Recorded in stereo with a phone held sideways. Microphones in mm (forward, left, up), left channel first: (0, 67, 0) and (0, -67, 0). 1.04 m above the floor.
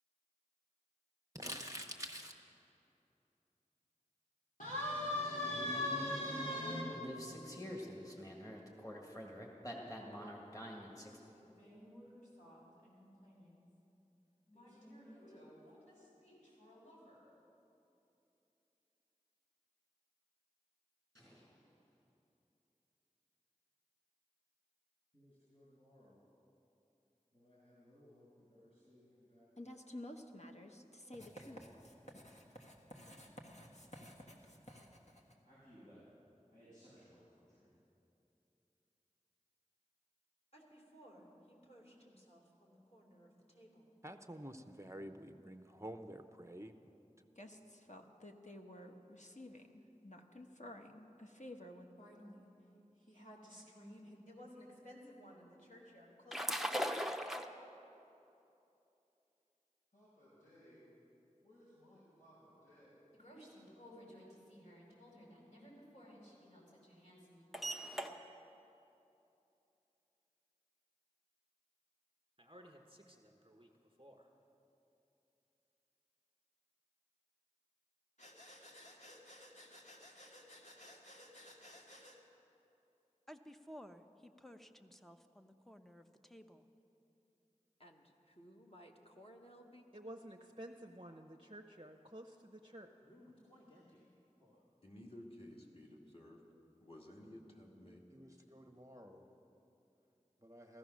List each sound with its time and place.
1.4 s crumpling: 25° right (ahead or behind), 1.0 m
4.6 s a siren: 75° left (ahead or behind), 3 m; by 6.8 s 50° left (ahead or behind), 4.5 m
6.9 s a man speaking: 25° left (ahead or behind), 1.8 m
11.3 s a woman speaking: 70° left (ahead or behind), 6 m
14.5 s a woman speaking: 65° left (ahead or behind), 7.5 m
21.1 s an explosion: 25° left (ahead or behind), 4.5 m
25.1 s a man speaking: 50° left (ahead or behind), 5 m
29.6 s a woman speaking: 55° left (ahead or behind), 1.1 m
31.1 s writing: 60° left (ahead or behind), 1.4 m
35.4 s a man speaking: 75° left (ahead or behind), 5.5 m
40.5 s a woman speaking: 55° left (ahead or behind), 3 m
44.0 s a man speaking: 20° right (ahead or behind), 0.7 m
47.4 s a woman speaking: 65° left (ahead or behind), 1.1 m
52.0 s a woman speaking: 70° left (ahead or behind), 3 m
54.3 s a woman speaking: 80° left, 3.5 m
56.3 s a splash: 5° right (ahead or behind), 0.7 m
59.9 s a man speaking: 85° left, 5.5 m
63.1 s a woman speaking: 60° left (ahead or behind), 5.5 m
67.5 s a sliding door: centre (ahead or behind), 0.8 m
72.4 s a man speaking: 40° right (ahead or behind), 1.4 m
78.2 s breathing: 60° left (ahead or behind), 1.6 m
83.3 s a woman speaking: centre (ahead or behind), 0.6 m
87.8 s a woman speaking: 50° left (ahead or behind), 1.3 m
89.9 s a woman speaking: 45° right (ahead or behind), 0.7 m
93.0 s a man speaking: 45° left (ahead or behind), 2.5 m
94.8 s a man speaking: 45° left (ahead or behind), 2.5 m
98.1 s a man speaking: 25° right (ahead or behind), 1.4 m